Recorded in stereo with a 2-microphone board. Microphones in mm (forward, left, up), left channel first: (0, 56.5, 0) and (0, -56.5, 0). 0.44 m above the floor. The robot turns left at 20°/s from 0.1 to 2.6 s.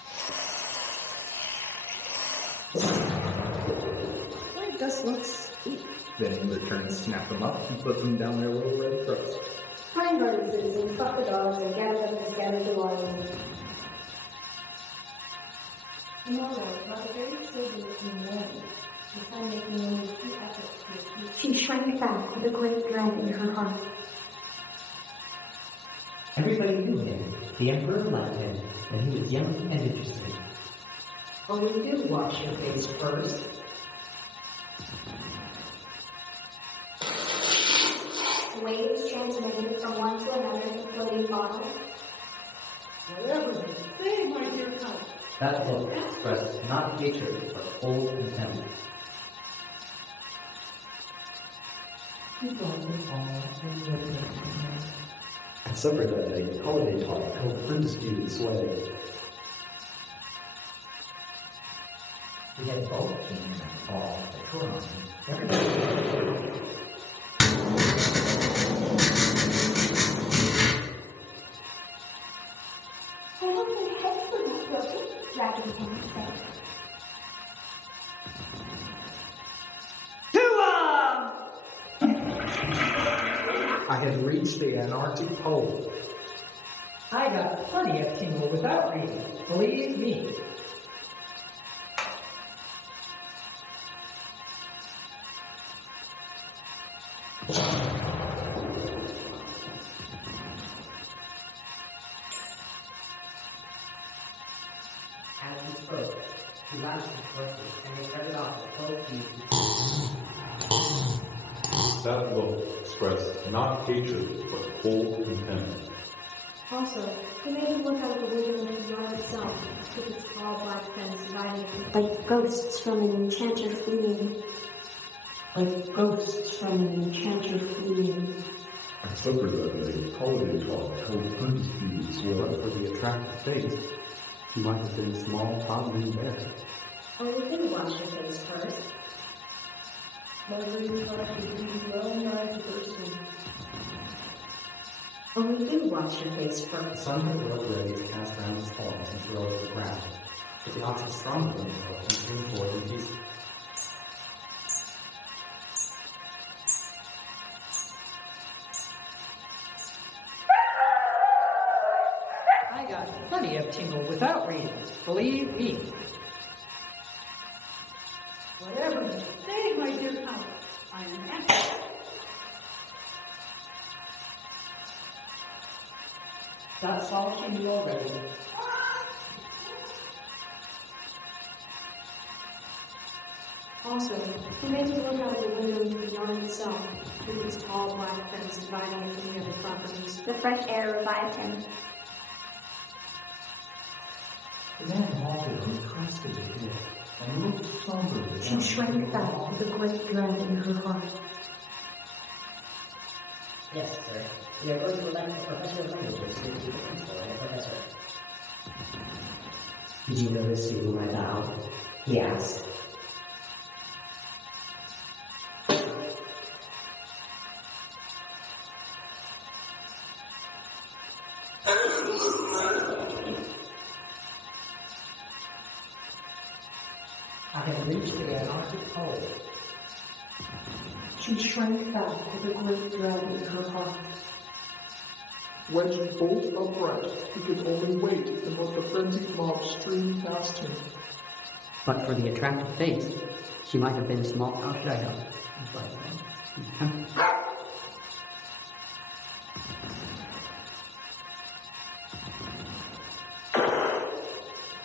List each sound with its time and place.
2.7 s an explosion: 90° left, 2.5 m
4.5 s a woman speaking: 25° right (ahead or behind), 0.8 m
6.2 s a man speaking: 20° left (ahead or behind), 0.8 m
9.9 s a woman speaking: 40° right (ahead or behind), 1.8 m
16.2 s a woman speaking: 70° left (ahead or behind), 2.5 m
21.4 s a woman speaking: 15° right (ahead or behind), 1.3 m
26.4 s a man speaking: 45° left (ahead or behind), 2.5 m
31.5 s a woman speaking: 50° left (ahead or behind), 2 m
37.0 s chopping: 45° right (ahead or behind), 0.8 m
38.5 s a woman speaking: 15° right (ahead or behind), 2.0 m
43.1 s a woman speaking: 45° left (ahead or behind), 1.1 m
45.4 s a man speaking: 25° right (ahead or behind), 1.8 m
52.3 s a woman speaking: 50° left (ahead or behind), 2.5 m
55.6 s a man speaking: centre (ahead or behind), 1.6 m
62.6 s a man speaking: 5° left (ahead or behind), 1.9 m
65.4 s an explosion: 15° left (ahead or behind), 1.7 m
67.4 s writing: 5° right (ahead or behind), 1.4 m
73.4 s a woman speaking: 50° left (ahead or behind), 2.5 m
80.3 s a shout: centre (ahead or behind), 0.9 m
82.0 s a toilet flushing: 5° right (ahead or behind), 1.3 m
83.9 s a man speaking: 30° left (ahead or behind), 1.0 m
87.1 s a woman speaking: 30° right (ahead or behind), 2.0 m
92.0 s tapping: 5° right (ahead or behind), 1.6 m
97.5 s an explosion: 60° left (ahead or behind), 1.1 m
102.3 s a bell: 75° left (ahead or behind), 2 m
105.4 s a man speaking: 60° left (ahead or behind), 3 m
109.5 s cutlery clinking: 50° right (ahead or behind), 0.7 m
112.0 s a man speaking: 25° left (ahead or behind), 1.2 m
116.7 s a woman speaking: 10° right (ahead or behind), 2.5 m
121.9 s a woman speaking: 25° left (ahead or behind), 1.0 m
125.5 s a woman speaking: 55° left (ahead or behind), 2.5 m
129.0 s a man speaking: 10° left (ahead or behind), 2 m
132.4 s a man speaking: 30° left (ahead or behind), 0.9 m
137.2 s a woman speaking: 45° left (ahead or behind), 1.6 m
140.5 s a woman speaking: 55° right (ahead or behind), 1.6 m
145.3 s a woman speaking: 35° right (ahead or behind), 1.4 m
146.9 s a man speaking: 30° left (ahead or behind), 2.0 m
152.1 s scissors: 50° right (ahead or behind), 0.9 m
153.8 s hammering: 60° left (ahead or behind), 3 m
160.5 s a dog barking: 15° right (ahead or behind), 1.0 m
162.7 s a woman speaking: 5° right (ahead or behind), 0.8 m
168.6 s a woman speaking: 15° right (ahead or behind), 1.6 m
171.5 s tearing paper: 80° right, 0.8 m
176.8 s a woman speaking: 70° left (ahead or behind), 2 m
178.5 s a cat meowing: 35° right (ahead or behind), 1.0 m
183.8 s a woman speaking: centre (ahead or behind), 1.5 m
190.3 s a woman speaking: 20° right (ahead or behind), 0.9 m
194.8 s a man speaking: 50° left (ahead or behind), 1.9 m
198.4 s a woman speaking: 25° right (ahead or behind), 1.4 m
203.7 s a man speaking: 45° right (ahead or behind), 1.8 m
210.1 s a man speaking: 55° left (ahead or behind), 2.5 m
215.7 s a snare drum: 45° right (ahead or behind), 1.7 m
221.6 s a cough: 50° right (ahead or behind), 2.0 m
227.5 s a man speaking: 55° right (ahead or behind), 1.7 m
231.2 s a woman speaking: 70° left (ahead or behind), 2.5 m
235.7 s a woman speaking: 45° left (ahead or behind), 1.1 m
241.9 s a man speaking: centre (ahead or behind), 0.9 m
244.6 s a man speaking: 15° right (ahead or behind), 1.2 m
247.2 s a dog barking: 40° left (ahead or behind), 1.3 m
253.5 s a gunshot: 30° left (ahead or behind), 1.8 m